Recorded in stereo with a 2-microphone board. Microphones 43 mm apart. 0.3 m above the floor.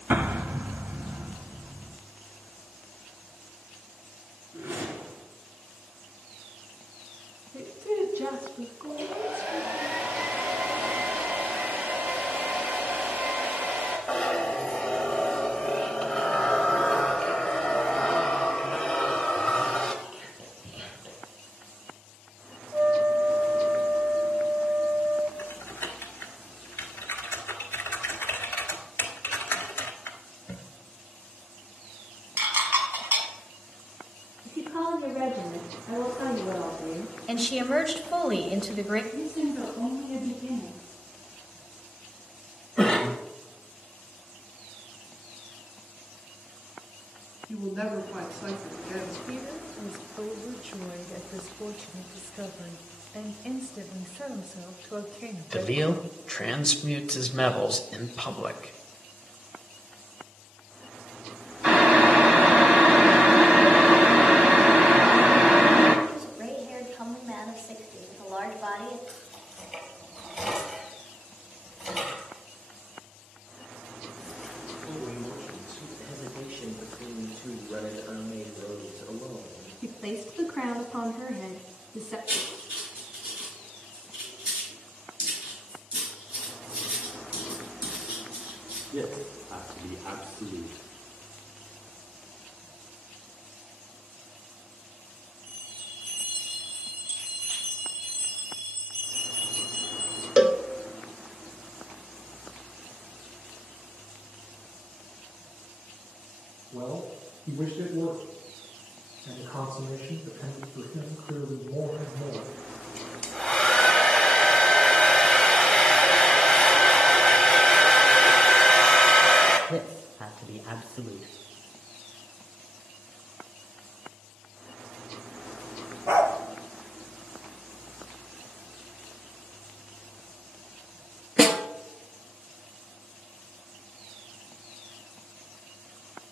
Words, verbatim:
It did just before. Your regiment, I will tell you what I'll do. And she emerged fully into the great... These things are only a beginning. You will never find Cyprus again. Peter was overjoyed at this fortunate discovery and instantly set himself to obtain it. DeLille transmutes his metals in public. He placed the crown upon her head, deceptive. Yes, has to be absolute. Well, he wished it worked. And the consummation depended for him clearly more and more. This has to be absolute.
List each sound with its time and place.
0.1 s an explosion: 55° right (ahead or behind), 0.7 m
4.5 s a whoosh: 70° right (ahead or behind), 3 m
7.5 s a woman speaking: 55° right (ahead or behind), 2.5 m
8.9 s a hair dryer: 40° right (ahead or behind), 2.5 m
14.1 s a zipper: 20° left (ahead or behind), 1.6 m
20.1 s whispering: 20° right (ahead or behind), 7 m
22.7 s a flute: 10° right (ahead or behind), 1.1 m
25.4 s typing on a keyboard: 60° left (ahead or behind), 1.4 m
32.4 s dishes clattering: 65° right (ahead or behind), 1.9 m
34.5 s a woman speaking: 45° right (ahead or behind), 3 m
37.3 s a woman speaking: 5° left (ahead or behind), 1.2 m
39.1 s a woman speaking: 10° right (ahead or behind), 3.5 m
42.8 s a cough: 20° left (ahead or behind), 1.3 m
47.5 s a woman speaking: 10° right (ahead or behind), 4 m
49.3 s a woman speaking: 10° right (ahead or behind), 1.0 m
55.5 s a man speaking: 20° left (ahead or behind), 0.9 m
61.6 s boiling: 30° right (ahead or behind), 2 m
66.0 s a woman speaking: 20° right (ahead or behind), 2.5 m
69.1 s keys jangling: 15° right (ahead or behind), 4 m
74.6 s a man speaking: 20° right (ahead or behind), 7 m
76.0 s a man speaking: 35° right (ahead or behind), 2.5 m
79.8 s a woman speaking: 15° right (ahead or behind), 2 m
82.3 s writing: 30° right (ahead or behind), 4.5 m
88.9 s a man speaking: 45° right (ahead or behind), 3 m
95.5 s a bell: 45° right (ahead or behind), 5.5 m
100.4 s a cowbell: 20° right (ahead or behind), 0.5 m
106.7 s a man speaking: 60° right (ahead or behind), 3.5 m
113.0 s a hair dryer: 20° left (ahead or behind), 1.6 m
119.7 s a man speaking: 30° right (ahead or behind), 0.9 m
126.1 s a dog barking: 75° right (ahead or behind), 1.5 m
131.4 s a snare drum: 20° right (ahead or behind), 1.3 m